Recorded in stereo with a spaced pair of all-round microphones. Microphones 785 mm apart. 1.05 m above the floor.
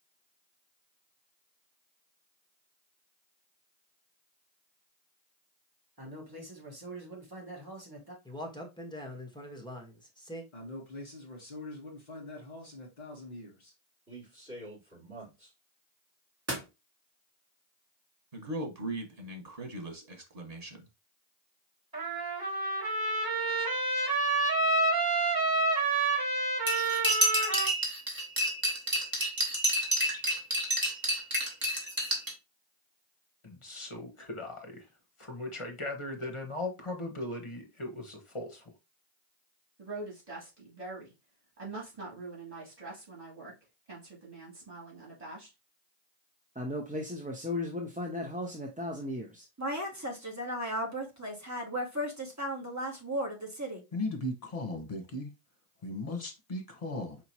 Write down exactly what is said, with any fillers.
I know places where soldiers wouldn't find that horse in a thousand... He walked up and down in front of his lines, say... I know places where soldiers wouldn't find that horse in a thousand years. We've sailed for months. The girl breathed an incredulous exclamation. And so could I, from which I gathered that in all probability it was a false one. The road is dusty, very. I must not ruin a nice dress when I work, answered the man, smiling unabashed. I know places where soldiers wouldn't find that horse in a thousand years. My ancestors and I our birthplace had where first is found the last ward of the city. We need to be calm, Binky. We must be calm.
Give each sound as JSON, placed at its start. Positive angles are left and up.
{"t": 6.0, "sound": "a man speaking", "side_deg": -30, "distance_m": 1.5}
{"t": 8.2, "sound": "a man speaking", "side_deg": 5, "distance_m": 1.2}
{"t": 10.5, "sound": "a man speaking", "side_deg": 65, "distance_m": 1.4}
{"t": 14.1, "sound": "a man speaking", "side_deg": -15, "distance_m": 2.5}
{"t": 16.5, "sound": "a door slam", "side_deg": -20, "distance_m": 1.7}
{"t": 18.3, "sound": "a man speaking", "side_deg": -50, "distance_m": 1.2}
{"t": 21.9, "sound": "a trumpet", "side_deg": -25, "distance_m": 3.5}
{"t": 26.7, "sound": "cutlery clinking", "side_deg": -25, "distance_m": 1.4}
{"t": 33.4, "sound": "a man speaking", "side_deg": 40, "distance_m": 1.1}
{"t": 39.8, "sound": "a woman speaking", "side_deg": -50, "distance_m": 2.5}
{"t": 46.5, "sound": "a man speaking", "side_deg": -10, "distance_m": 0.5}
{"t": 49.6, "sound": "a woman speaking", "side_deg": -20, "distance_m": 1.3}
{"t": 53.9, "sound": "a man speaking", "side_deg": 50, "distance_m": 1.1}